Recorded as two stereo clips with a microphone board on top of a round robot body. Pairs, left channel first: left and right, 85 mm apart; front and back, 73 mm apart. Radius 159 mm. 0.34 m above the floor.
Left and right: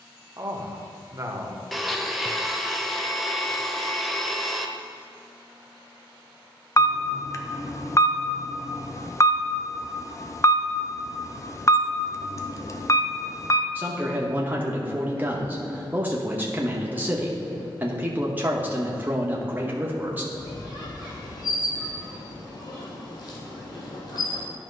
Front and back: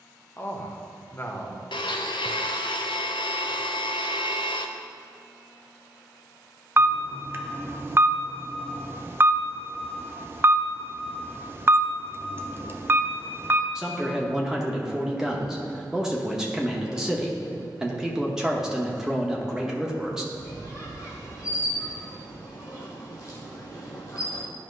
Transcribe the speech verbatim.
Oh, no. Sumter had one hundred forty guns, most of which commanded the city, and the people of Charleston had thrown up great earthworks.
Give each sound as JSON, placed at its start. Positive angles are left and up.
{"t": 0.4, "sound": "a man speaking", "azimuth_deg": -50, "distance_m": 1.2}
{"t": 1.7, "sound": "a blender", "azimuth_deg": 0, "distance_m": 0.5}
{"t": 6.8, "sound": "a camera shutter", "azimuth_deg": 130, "distance_m": 0.8}
{"t": 13.8, "sound": "a man speaking", "azimuth_deg": -110, "distance_m": 1.1}
{"t": 20.3, "sound": "a squeak", "azimuth_deg": 50, "distance_m": 1.6}